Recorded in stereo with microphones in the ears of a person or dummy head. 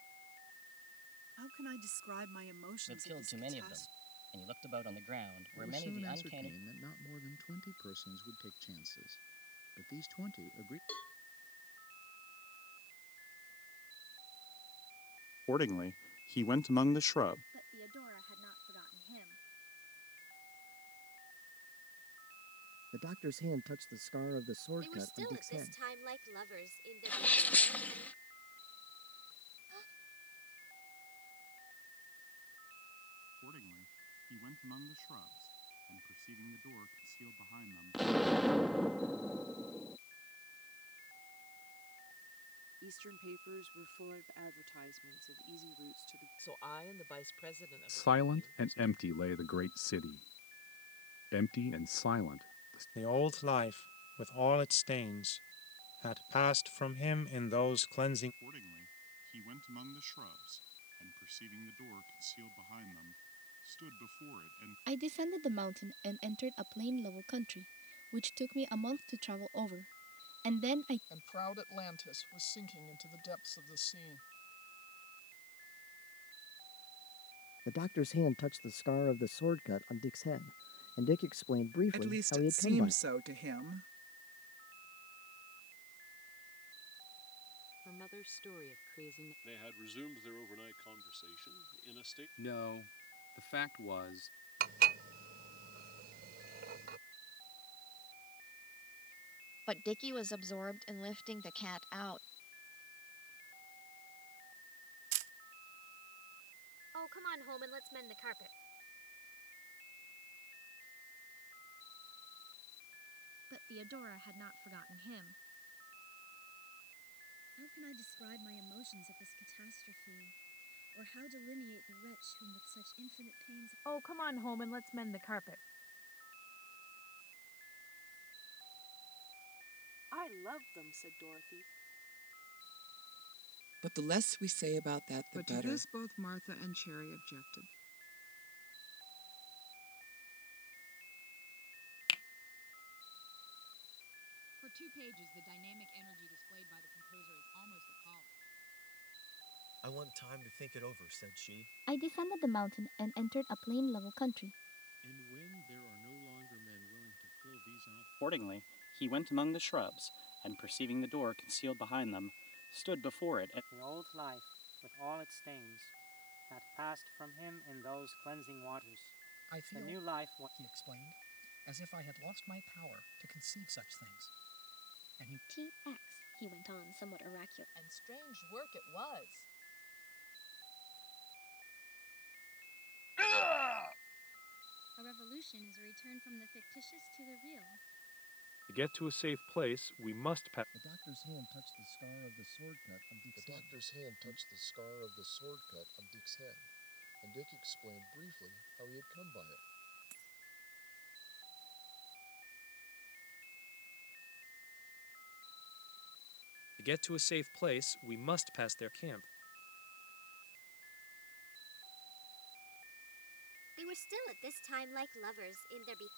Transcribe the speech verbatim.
How can I describe my emotions? You've killed too many of them, and you looked about on the ground where many of the uncanny... that not more than twenty persons would take chances, but these twenty agreed. Accordingly, he went among the shrub. But Theodora had not forgotten him. The doctor's hand touched the scar of the sword cut on Dick's head. They were still at this time like lovers in their beginning. Accordingly, he went among the shrubs, and perceiving the door concealed behind them... Eastern papers were full of advertisements of easy routes to the... So I and the vice president of... Silent and empty lay the great city. Empty and silent. The old life, with all its stains, had passed from him in those cleansing... Accordingly, he went among the shrubs, and perceiving the door concealed behind them, stood before it and... I descended the mountain and entered a plain level country, which took me a month to travel over. And then I... And proud Atlantis was sinking into the depths of the sea. The doctor's hand touched the scar of the sword cut on Dick's head, and Dick explained briefly how he had come by. At least it seemed so to him. Her mother's story of crazy... They had resumed their overnight conversation in a state... No. The fact was... But Dickie was absorbed in lifting the cat out. Oh, come on home and let's mend the carpet. But Theodora had not forgotten him. How can I describe my emotions at this catastrophe? Or how delineate the wretch whom with such infinite pains... Oh, come on home and let's mend the carpet. I love them, said Dorothy. But the less we say about that, the but better. But to this both Martha and Cherry objected. For two pages, the dynamic energy displayed by the composer is almost appalling. I want time to think it over, said she. I descended the mountain and entered a plain level country. And when there are no longer men willing to fill these out... Accordingly, he went among the shrubs, and perceiving the door concealed behind them, stood before it. And the old life, with all its stains, had passed from him in those cleansing waters. I feel... The new life... He explained, as if I had lost my power to conceive such things. And he... T X, he went on, somewhat oracular. And strange work it was. A revolution is a return from the fictitious to the real. To get to a safe place, we must pass... The doctor's hand touched the scar of the sword cut on Dick's head. The doctor's hand touched the scar of the sword cut on Dick's head, and Dick explained briefly how he had come by it. To get to a safe place, we must pass their camp. They were still at this time like lovers in their be...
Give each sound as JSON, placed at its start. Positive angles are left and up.
{"t": 1.4, "sound": "a woman speaking", "side_deg": -60}
{"t": 2.9, "sound": "a man speaking", "side_deg": -45}
{"t": 5.6, "sound": "a man speaking", "side_deg": 20}
{"t": 10.9, "sound": "a cowbell", "side_deg": 10}
{"t": 15.5, "sound": "a man speaking", "side_deg": 15}
{"t": 17.5, "sound": "a woman speaking", "side_deg": -80}
{"t": 22.9, "sound": "a man speaking", "side_deg": -75}
{"t": 24.8, "sound": "a woman speaking", "side_deg": -75}
{"t": 27.1, "sound": "a sneeze", "side_deg": 10}
{"t": 29.7, "sound": "a gasp", "side_deg": -45}
{"t": 33.4, "sound": "a man speaking", "side_deg": -85}
{"t": 37.9, "sound": "an explosion", "side_deg": 0}
{"t": 42.8, "sound": "a woman speaking", "side_deg": -80}
{"t": 46.4, "sound": "a woman speaking", "side_deg": 15}
{"t": 47.9, "sound": "a man speaking", "side_deg": 85}
{"t": 53.0, "sound": "a man speaking", "side_deg": 40}
{"t": 58.4, "sound": "a man speaking", "side_deg": -50}
{"t": 64.9, "sound": "a woman speaking", "side_deg": -45}
{"t": 71.1, "sound": "a woman speaking", "side_deg": 35}
{"t": 77.7, "sound": "a man speaking", "side_deg": 55}
{"t": 81.9, "sound": "a woman speaking", "side_deg": -65}
{"t": 87.8, "sound": "a woman speaking", "side_deg": 10}
{"t": 89.4, "sound": "a man speaking", "side_deg": 5}
{"t": 92.4, "sound": "a man speaking", "side_deg": 70}
{"t": 94.6, "sound": "dishes clattering", "side_deg": -60}
{"t": 99.7, "sound": "a woman speaking", "side_deg": 5}
{"t": 105.1, "sound": "a camera shutter", "side_deg": -65}
{"t": 106.9, "sound": "a woman speaking", "side_deg": -80}
{"t": 113.5, "sound": "a woman speaking", "side_deg": -65}
{"t": 117.6, "sound": "a woman speaking", "side_deg": -65}
{"t": 123.8, "sound": "a woman speaking", "side_deg": 15}
{"t": 130.1, "sound": "a woman speaking", "side_deg": -15}
{"t": 133.8, "sound": "a woman speaking", "side_deg": -55}
{"t": 135.3, "sound": "a woman speaking", "side_deg": 15}
{"t": 142.1, "sound": "a finger snap", "side_deg": 30}
{"t": 144.6, "sound": "a woman speaking", "side_deg": -30}
{"t": 149.8, "sound": "a man speaking", "side_deg": -90}
{"t": 151.9, "sound": "a woman speaking", "side_deg": 25}
{"t": 155.0, "sound": "a man speaking", "side_deg": -45}
{"t": 158.2, "sound": "a man speaking", "side_deg": 35}
{"t": 163.7, "sound": "a man speaking", "side_deg": -25}
{"t": 169.5, "sound": "a man speaking", "side_deg": -65}
{"t": 175.5, "sound": "a woman speaking", "side_deg": 50}
{"t": 177.8, "sound": "a woman speaking", "side_deg": 25}
{"t": 183.2, "sound": "a scream", "side_deg": 10}
{"t": 185.0, "sound": "a woman speaking", "side_deg": 0}
{"t": 188.7, "sound": "a man speaking", "side_deg": 10}
{"t": 190.7, "sound": "a man speaking", "side_deg": -70}
{"t": 193.4, "sound": "a man speaking", "side_deg": -35}
{"t": 200.1, "sound": "a dropped coin", "side_deg": -60}
{"t": 206.8, "sound": "a man speaking", "side_deg": 70}
{"t": 213.8, "sound": "a woman speaking", "side_deg": -75}